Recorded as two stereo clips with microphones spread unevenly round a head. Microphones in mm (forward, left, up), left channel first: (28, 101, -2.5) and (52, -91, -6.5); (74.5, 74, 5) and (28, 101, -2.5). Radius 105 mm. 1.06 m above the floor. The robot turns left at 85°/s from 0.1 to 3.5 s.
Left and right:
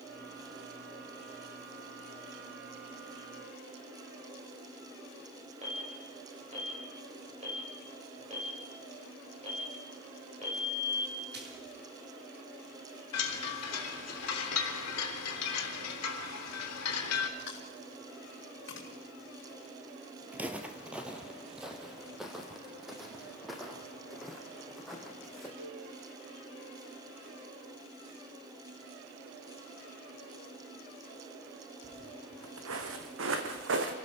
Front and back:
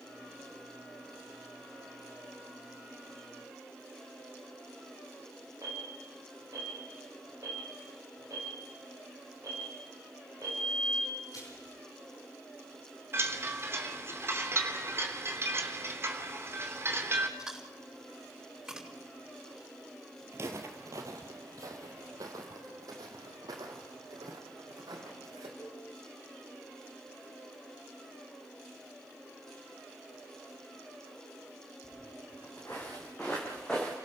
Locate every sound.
5.6 s an alarm: 145° right, 6.5 m
11.3 s a splash: 45° right, 6 m
13.1 s a chime: 110° left, 3.5 m
17.4 s chewing: 70° left, 5.5 m
20.3 s footsteps: 165° right, 1.4 m; by 25.5 s 175° right, 4 m
25.6 s a cowbell: 120° right, 2 m
31.8 s footsteps: 95° right, 3.5 m; by 34.0 s 115° right, 2.5 m